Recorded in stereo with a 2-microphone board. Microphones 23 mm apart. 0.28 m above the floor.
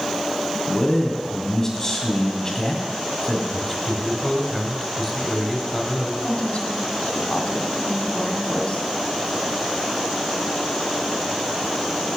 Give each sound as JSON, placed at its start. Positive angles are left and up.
{"t": 0.7, "sound": "a man speaking", "side_deg": 20, "distance_m": 2.0}
{"t": 3.5, "sound": "a man speaking", "side_deg": 5, "distance_m": 1.6}
{"t": 6.2, "sound": "a woman speaking", "side_deg": 55, "distance_m": 1.9}